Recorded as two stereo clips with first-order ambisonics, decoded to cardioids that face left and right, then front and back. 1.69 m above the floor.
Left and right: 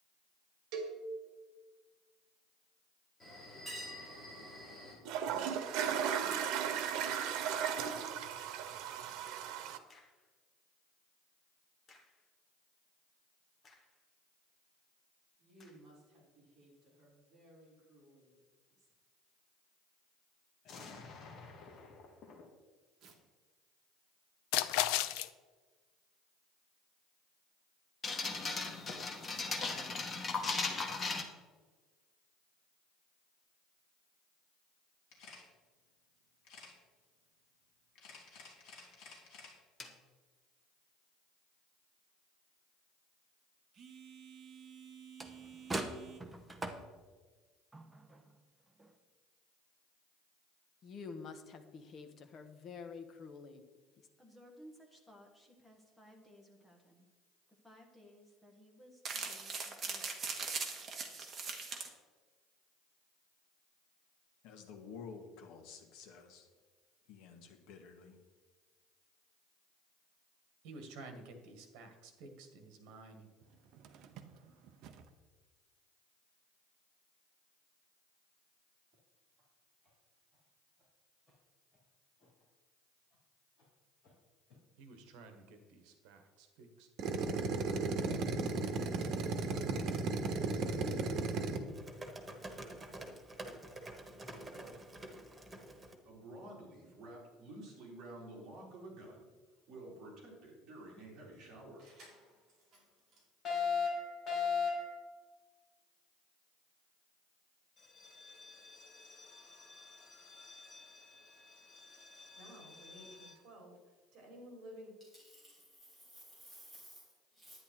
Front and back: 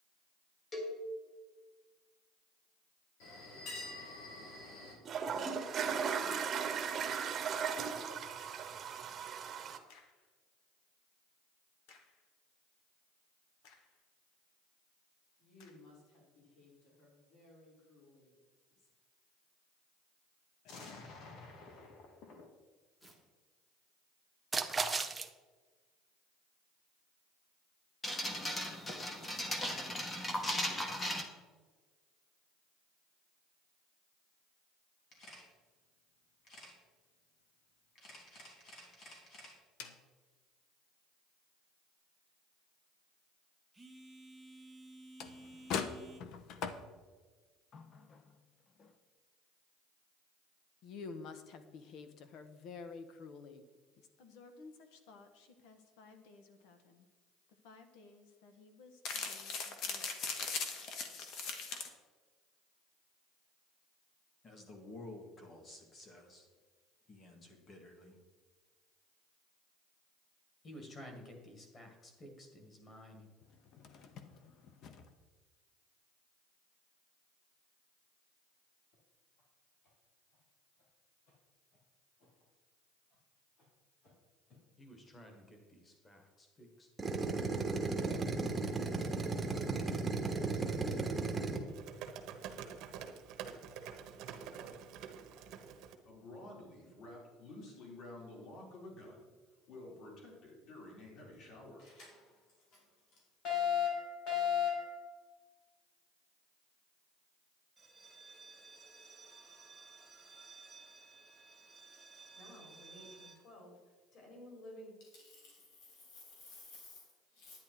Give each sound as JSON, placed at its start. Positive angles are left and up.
{"t": 0.7, "sound": "a cowbell", "azimuth_deg": -65, "distance_m": 2.0}
{"t": 3.2, "sound": "a bell", "azimuth_deg": 5, "distance_m": 3.5}
{"t": 5.0, "sound": "a toilet flushing", "azimuth_deg": -115, "distance_m": 0.9}
{"t": 9.9, "sound": "a crack", "azimuth_deg": 20, "distance_m": 1.4}
{"t": 15.4, "sound": "a woman speaking", "azimuth_deg": -25, "distance_m": 5.5}
{"t": 20.6, "sound": "an explosion", "azimuth_deg": 40, "distance_m": 1.6}
{"t": 23.0, "sound": "tearing paper", "azimuth_deg": -70, "distance_m": 1.5}
{"t": 24.5, "sound": "a splash", "azimuth_deg": 100, "distance_m": 0.5}
{"t": 28.0, "sound": "dripping", "azimuth_deg": 55, "distance_m": 1.1}
{"t": 35.1, "sound": "a camera shutter", "azimuth_deg": 50, "distance_m": 3.5}
{"t": 39.8, "sound": "a snare drum", "azimuth_deg": 15, "distance_m": 1.2}
{"t": 43.7, "sound": "a phone buzzing", "azimuth_deg": -105, "distance_m": 1.0}
{"t": 45.2, "sound": "a door slam", "azimuth_deg": -15, "distance_m": 0.8}
{"t": 47.7, "sound": "a running tap", "azimuth_deg": -20, "distance_m": 0.7}
{"t": 50.8, "sound": "a woman speaking", "azimuth_deg": 35, "distance_m": 1.0}
{"t": 54.2, "sound": "a woman speaking", "azimuth_deg": 0, "distance_m": 1.6}
{"t": 59.0, "sound": "crumpling", "azimuth_deg": -30, "distance_m": 1.3}
{"t": 64.4, "sound": "a man speaking", "azimuth_deg": 65, "distance_m": 1.7}
{"t": 70.6, "sound": "a man speaking", "azimuth_deg": -65, "distance_m": 2.0}
{"t": 73.4, "sound": "a cupboard door", "azimuth_deg": -50, "distance_m": 0.8}
{"t": 78.9, "sound": "footsteps", "azimuth_deg": -35, "distance_m": 4.5}
{"t": 84.8, "sound": "a man speaking", "azimuth_deg": -75, "distance_m": 1.5}
{"t": 87.0, "sound": "a drill", "azimuth_deg": -105, "distance_m": 1.2}
{"t": 91.7, "sound": "typing on a keyboard", "azimuth_deg": -165, "distance_m": 1.2}
{"t": 96.0, "sound": "a man speaking", "azimuth_deg": -35, "distance_m": 4.5}
{"t": 101.8, "sound": "keys jangling", "azimuth_deg": -30, "distance_m": 6.0}
{"t": 103.5, "sound": "a fire alarm", "azimuth_deg": 35, "distance_m": 4.5}
{"t": 107.8, "sound": "a bell", "azimuth_deg": 90, "distance_m": 1.6}
{"t": 112.3, "sound": "a woman speaking", "azimuth_deg": -45, "distance_m": 4.5}
{"t": 115.0, "sound": "a dropped coin", "azimuth_deg": 0, "distance_m": 3.5}